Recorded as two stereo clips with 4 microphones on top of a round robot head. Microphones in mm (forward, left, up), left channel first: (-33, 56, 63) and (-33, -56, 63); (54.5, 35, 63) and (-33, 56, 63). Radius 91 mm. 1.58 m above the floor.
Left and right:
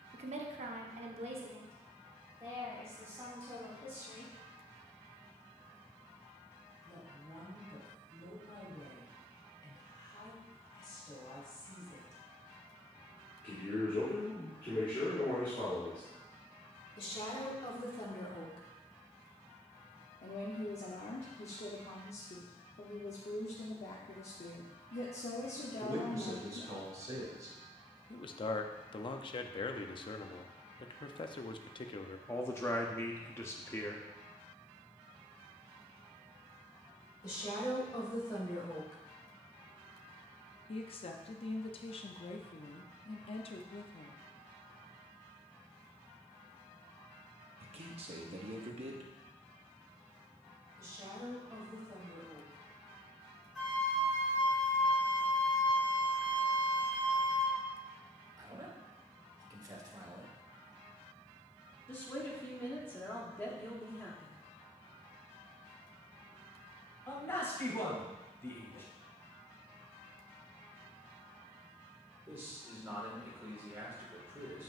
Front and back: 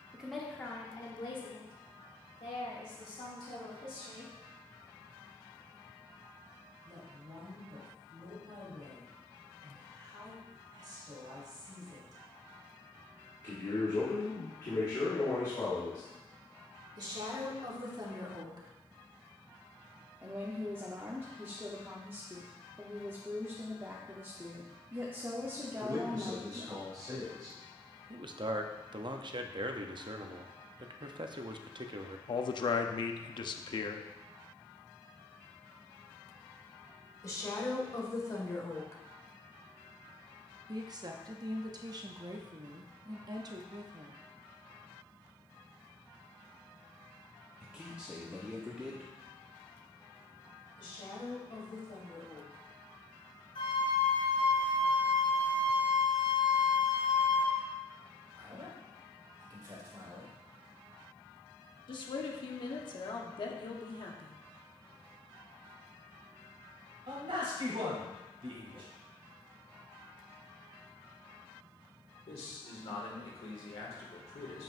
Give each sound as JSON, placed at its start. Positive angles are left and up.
{"t": 0.1, "sound": "a woman speaking", "azimuth_deg": -115, "distance_m": 0.9}
{"t": 6.8, "sound": "a woman speaking", "azimuth_deg": 140, "distance_m": 3.0}
{"t": 13.4, "sound": "a man speaking", "azimuth_deg": 30, "distance_m": 1.4}
{"t": 17.0, "sound": "a woman speaking", "azimuth_deg": 130, "distance_m": 1.5}
{"t": 20.2, "sound": "a woman speaking", "azimuth_deg": 100, "distance_m": 0.8}
{"t": 25.8, "sound": "a man speaking", "azimuth_deg": -135, "distance_m": 1.6}
{"t": 28.1, "sound": "a man speaking", "azimuth_deg": 135, "distance_m": 0.5}
{"t": 32.3, "sound": "a man speaking", "azimuth_deg": 20, "distance_m": 0.6}
{"t": 37.2, "sound": "a woman speaking", "azimuth_deg": 35, "distance_m": 1.7}
{"t": 40.7, "sound": "a woman speaking", "azimuth_deg": 125, "distance_m": 0.5}
{"t": 47.6, "sound": "a man speaking", "azimuth_deg": -115, "distance_m": 1.0}
{"t": 50.8, "sound": "a woman speaking", "azimuth_deg": -25, "distance_m": 2.5}
{"t": 53.5, "sound": "a flute", "azimuth_deg": 0, "distance_m": 3.0}
{"t": 58.4, "sound": "a man speaking", "azimuth_deg": -145, "distance_m": 1.4}
{"t": 61.9, "sound": "a woman speaking", "azimuth_deg": 15, "distance_m": 1.0}
{"t": 67.1, "sound": "a man speaking", "azimuth_deg": 155, "distance_m": 2.5}
{"t": 72.3, "sound": "a man speaking", "azimuth_deg": -20, "distance_m": 1.8}